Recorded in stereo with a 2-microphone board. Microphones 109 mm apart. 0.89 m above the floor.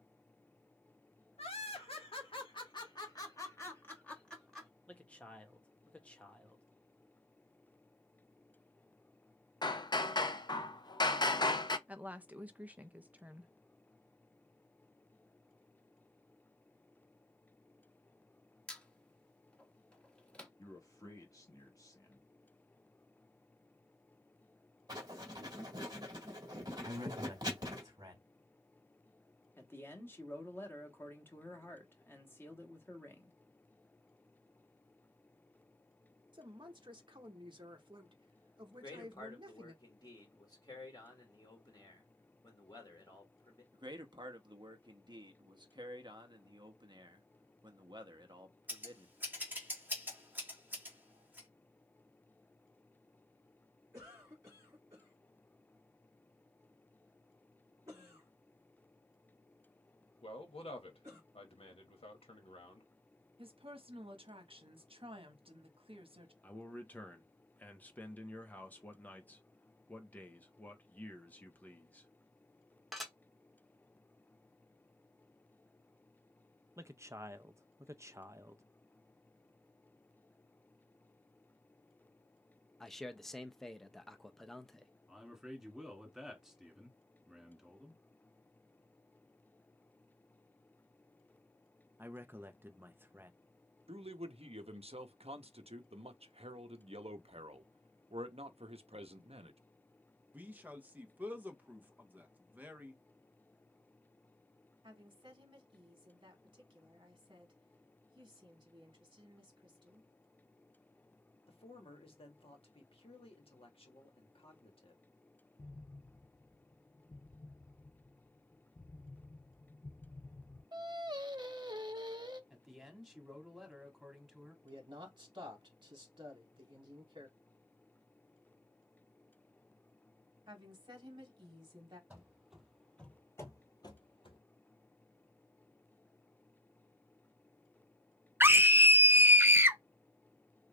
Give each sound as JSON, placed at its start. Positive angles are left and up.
{"t": 1.4, "sound": "laughter", "side_deg": 65, "distance_m": 1.7}
{"t": 4.9, "sound": "a man speaking", "side_deg": 10, "distance_m": 1.2}
{"t": 9.6, "sound": "hammering", "side_deg": 40, "distance_m": 0.6}
{"t": 11.9, "sound": "a woman speaking", "side_deg": -15, "distance_m": 0.6}
{"t": 18.7, "sound": "a squeak", "side_deg": 10, "distance_m": 1.0}
{"t": 20.6, "sound": "a man speaking", "side_deg": 30, "distance_m": 1.5}
{"t": 24.9, "sound": "writing", "side_deg": -40, "distance_m": 1.9}
{"t": 26.8, "sound": "a man speaking", "side_deg": -40, "distance_m": 3.5}
{"t": 29.6, "sound": "a man speaking", "side_deg": 20, "distance_m": 1.4}
{"t": 36.3, "sound": "a man speaking", "side_deg": -45, "distance_m": 1.0}
{"t": 38.7, "sound": "a man speaking", "side_deg": 40, "distance_m": 2.5}
{"t": 43.7, "sound": "a man speaking", "side_deg": -45, "distance_m": 1.1}
{"t": 48.7, "sound": "scissors", "side_deg": -15, "distance_m": 2.5}
{"t": 53.9, "sound": "a cough", "side_deg": -30, "distance_m": 2.5}
{"t": 60.2, "sound": "a man speaking", "side_deg": 60, "distance_m": 1.4}
{"t": 63.4, "sound": "a woman speaking", "side_deg": -55, "distance_m": 1.2}
{"t": 66.4, "sound": "a man speaking", "side_deg": 15, "distance_m": 0.9}
{"t": 72.9, "sound": "dishes clattering", "side_deg": 0, "distance_m": 1.2}
{"t": 76.8, "sound": "a man speaking", "side_deg": -25, "distance_m": 0.5}
{"t": 82.8, "sound": "a man speaking", "side_deg": 0, "distance_m": 0.7}
{"t": 85.1, "sound": "a man speaking", "side_deg": 0, "distance_m": 2.0}
{"t": 92.0, "sound": "a man speaking", "side_deg": -20, "distance_m": 0.6}
{"t": 93.9, "sound": "a man speaking", "side_deg": -65, "distance_m": 0.8}
{"t": 100.3, "sound": "a man speaking", "side_deg": -15, "distance_m": 1.0}
{"t": 104.8, "sound": "a woman speaking", "side_deg": -45, "distance_m": 3.0}
{"t": 111.5, "sound": "a man speaking", "side_deg": 55, "distance_m": 1.5}
{"t": 115.6, "sound": "an explosion", "side_deg": 35, "distance_m": 0.6}
{"t": 120.7, "sound": "singing", "side_deg": -40, "distance_m": 0.7}
{"t": 122.5, "sound": "a man speaking", "side_deg": 0, "distance_m": 1.7}
{"t": 124.6, "sound": "a man speaking", "side_deg": -45, "distance_m": 2.5}
{"t": 130.5, "sound": "a woman speaking", "side_deg": -45, "distance_m": 2.5}
{"t": 132.1, "sound": "running footsteps", "side_deg": -15, "distance_m": 1.5}
{"t": 138.4, "sound": "a scream", "side_deg": -20, "distance_m": 0.5}